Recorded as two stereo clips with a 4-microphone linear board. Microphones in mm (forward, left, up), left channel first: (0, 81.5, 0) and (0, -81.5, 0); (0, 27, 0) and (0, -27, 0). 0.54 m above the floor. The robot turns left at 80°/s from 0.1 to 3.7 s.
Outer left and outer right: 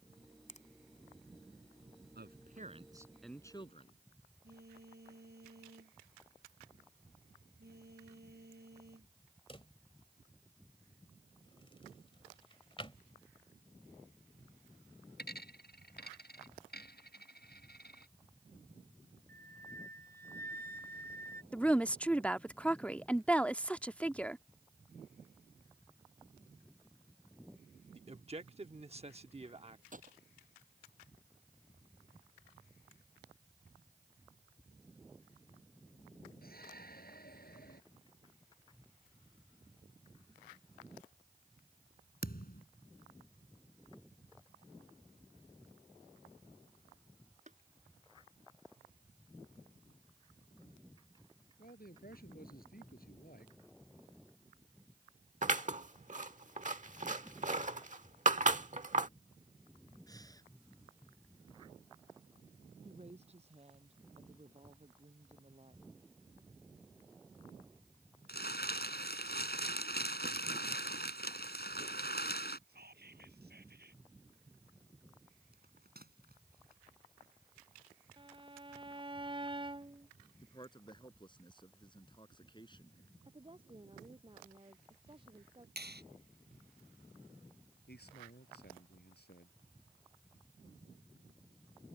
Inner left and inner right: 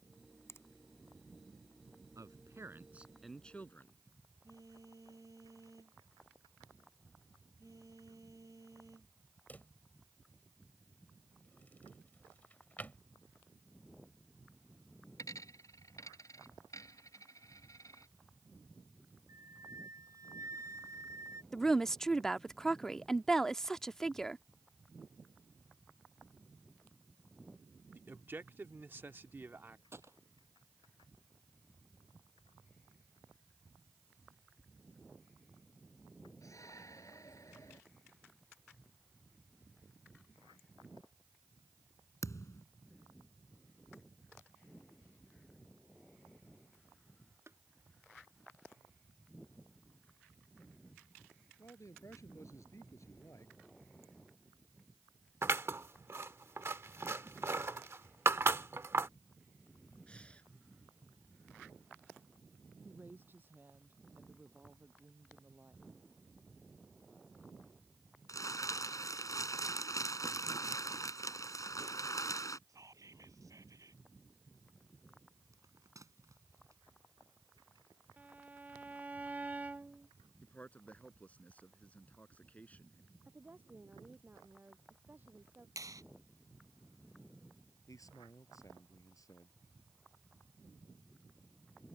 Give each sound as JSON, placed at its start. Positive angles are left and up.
{"t": 0.5, "sound": "a finger snap", "side_deg": 50}
{"t": 2.1, "sound": "a man speaking", "azimuth_deg": -95}
{"t": 4.4, "sound": "a phone buzzing", "side_deg": -85}
{"t": 9.5, "sound": "a drawer", "side_deg": 35}
{"t": 15.2, "sound": "a dropped coin", "side_deg": 80}
{"t": 19.3, "sound": "a flute", "side_deg": -65}
{"t": 21.5, "sound": "a woman speaking", "side_deg": 10}
{"t": 27.9, "sound": "a man speaking", "side_deg": -40}
{"t": 29.9, "sound": "a gunshot", "side_deg": -55}
{"t": 36.4, "sound": "a shout", "side_deg": 70}
{"t": 42.2, "sound": "a thud", "side_deg": 70}
{"t": 47.5, "sound": "tapping", "side_deg": -45}
{"t": 51.6, "sound": "a man speaking", "side_deg": 65}
{"t": 55.4, "sound": "scissors", "side_deg": -50}
{"t": 60.1, "sound": "breathing", "side_deg": 25}
{"t": 62.8, "sound": "a woman speaking", "side_deg": -40}
{"t": 68.3, "sound": "crumpling", "side_deg": 80}
{"t": 72.7, "sound": "whispering", "side_deg": -80}
{"t": 75.5, "sound": "a bell", "side_deg": -70}
{"t": 78.2, "sound": "a violin", "side_deg": -30}
{"t": 80.4, "sound": "a man speaking", "side_deg": 30}
{"t": 83.2, "sound": "a woman speaking", "side_deg": -30}
{"t": 85.8, "sound": "a clap", "side_deg": -85}
{"t": 87.9, "sound": "a man speaking", "side_deg": 85}